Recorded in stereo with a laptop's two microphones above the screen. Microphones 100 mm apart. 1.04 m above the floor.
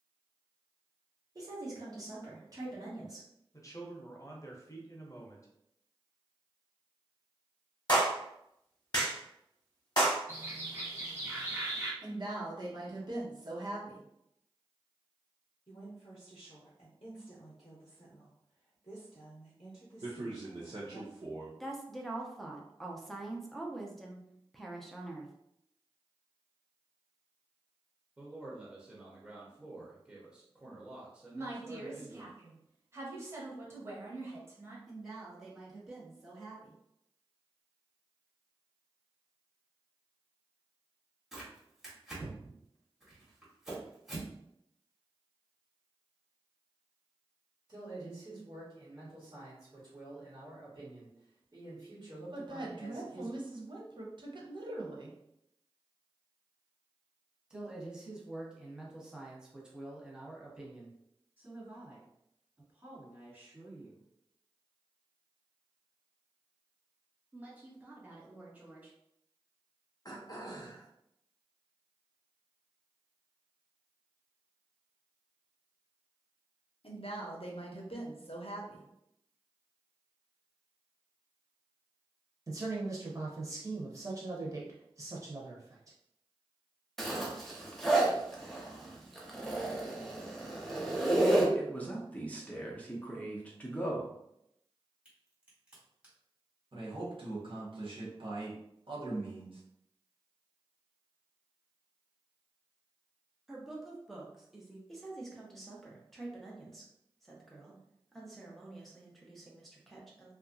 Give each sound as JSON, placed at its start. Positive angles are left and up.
{"t": 1.4, "sound": "a woman speaking", "side_deg": -35, "distance_m": 1.1}
{"t": 3.5, "sound": "a man speaking", "side_deg": 35, "distance_m": 0.5}
{"t": 7.9, "sound": "a clap", "side_deg": 45, "distance_m": 0.8}
{"t": 10.3, "sound": "a bird", "side_deg": -25, "distance_m": 0.8}
{"t": 12.0, "sound": "a woman speaking", "side_deg": -45, "distance_m": 1.1}
{"t": 15.7, "sound": "a woman speaking", "side_deg": 45, "distance_m": 0.6}
{"t": 20.0, "sound": "a man speaking", "side_deg": -50, "distance_m": 0.7}
{"t": 21.6, "sound": "a woman speaking", "side_deg": 0, "distance_m": 0.5}
{"t": 28.2, "sound": "a man speaking", "side_deg": -10, "distance_m": 0.6}
{"t": 31.3, "sound": "a woman speaking", "side_deg": -25, "distance_m": 0.8}
{"t": 34.9, "sound": "a woman speaking", "side_deg": 0, "distance_m": 1.6}
{"t": 41.3, "sound": "tearing paper", "side_deg": -5, "distance_m": 1.7}
{"t": 47.7, "sound": "a man speaking", "side_deg": -40, "distance_m": 1.3}
{"t": 52.3, "sound": "a woman speaking", "side_deg": -50, "distance_m": 0.6}
{"t": 57.5, "sound": "a man speaking", "side_deg": -10, "distance_m": 0.6}
{"t": 61.4, "sound": "a woman speaking", "side_deg": -30, "distance_m": 1.9}
{"t": 67.3, "sound": "a woman speaking", "side_deg": -15, "distance_m": 1.2}
{"t": 70.0, "sound": "throat clearing", "side_deg": 40, "distance_m": 0.7}
{"t": 76.8, "sound": "a woman speaking", "side_deg": 70, "distance_m": 0.6}
{"t": 82.5, "sound": "a man speaking", "side_deg": -35, "distance_m": 0.6}
{"t": 87.0, "sound": "a zipper", "side_deg": 0, "distance_m": 0.5}
{"t": 91.5, "sound": "a man speaking", "side_deg": 15, "distance_m": 0.7}
{"t": 95.0, "sound": "a crack", "side_deg": -15, "distance_m": 1.9}
{"t": 96.7, "sound": "a man speaking", "side_deg": -60, "distance_m": 1.3}
{"t": 103.5, "sound": "a woman speaking", "side_deg": 0, "distance_m": 0.6}
{"t": 104.9, "sound": "a woman speaking", "side_deg": 5, "distance_m": 1.0}